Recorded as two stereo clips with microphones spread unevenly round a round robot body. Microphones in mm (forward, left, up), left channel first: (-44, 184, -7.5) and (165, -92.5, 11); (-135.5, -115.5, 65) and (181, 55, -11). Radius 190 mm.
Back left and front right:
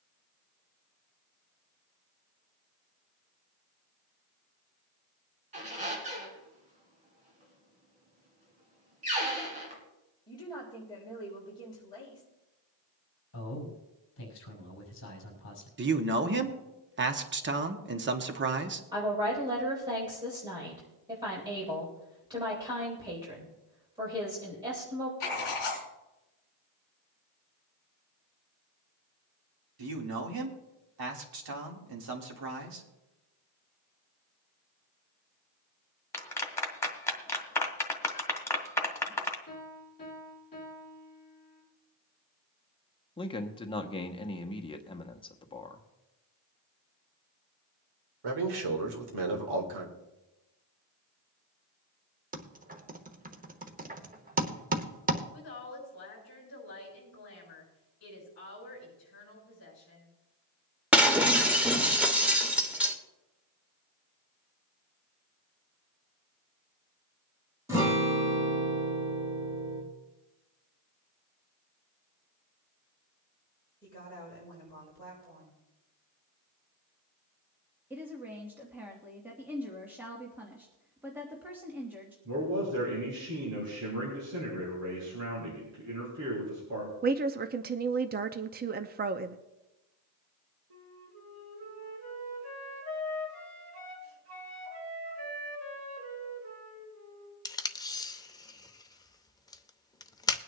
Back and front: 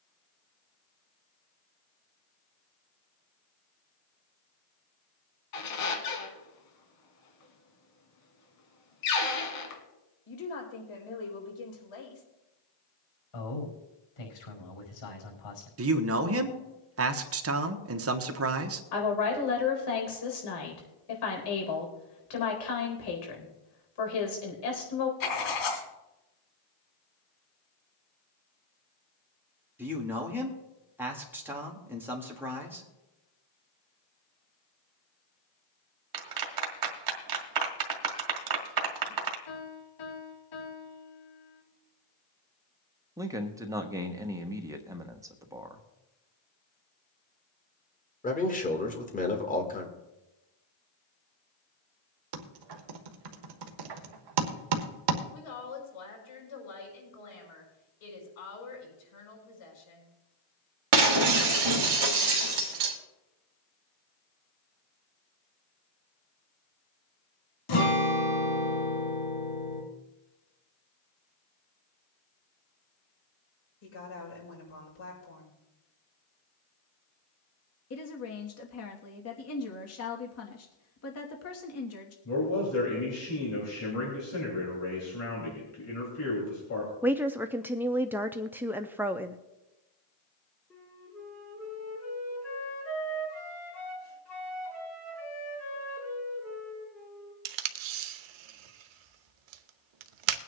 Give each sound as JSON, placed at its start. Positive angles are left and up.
{"t": 5.5, "sound": "a squeak", "azimuth_deg": -125, "distance_m": 2.0}
{"t": 10.3, "sound": "a woman speaking", "azimuth_deg": -155, "distance_m": 4.0}
{"t": 13.3, "sound": "a man speaking", "azimuth_deg": -175, "distance_m": 5.0}
{"t": 15.8, "sound": "a man speaking", "azimuth_deg": 0, "distance_m": 1.1}
{"t": 18.9, "sound": "a woman speaking", "azimuth_deg": -130, "distance_m": 4.0}
{"t": 25.2, "sound": "writing", "azimuth_deg": 165, "distance_m": 3.0}
{"t": 29.8, "sound": "a man speaking", "azimuth_deg": -50, "distance_m": 2.0}
{"t": 36.1, "sound": "a clap", "azimuth_deg": 45, "distance_m": 1.7}
{"t": 39.5, "sound": "a piano", "azimuth_deg": -160, "distance_m": 4.0}
{"t": 43.2, "sound": "a man speaking", "azimuth_deg": 75, "distance_m": 1.0}
{"t": 48.2, "sound": "a man speaking", "azimuth_deg": -80, "distance_m": 2.0}
{"t": 52.3, "sound": "typing on a keyboard", "azimuth_deg": 15, "distance_m": 1.1}
{"t": 55.3, "sound": "a woman speaking", "azimuth_deg": -170, "distance_m": 6.0}
{"t": 60.9, "sound": "breaking glass", "azimuth_deg": 35, "distance_m": 1.3}
{"t": 67.7, "sound": "a guitar", "azimuth_deg": -135, "distance_m": 4.5}
{"t": 73.8, "sound": "a woman speaking", "azimuth_deg": -150, "distance_m": 6.0}
{"t": 77.9, "sound": "a woman speaking", "azimuth_deg": -140, "distance_m": 1.2}
{"t": 82.2, "sound": "a man speaking", "azimuth_deg": -105, "distance_m": 3.0}
{"t": 87.0, "sound": "a woman speaking", "azimuth_deg": -20, "distance_m": 0.5}
{"t": 90.7, "sound": "a flute", "azimuth_deg": -65, "distance_m": 5.0}
{"t": 97.5, "sound": "tape being pulled", "azimuth_deg": 45, "distance_m": 0.7}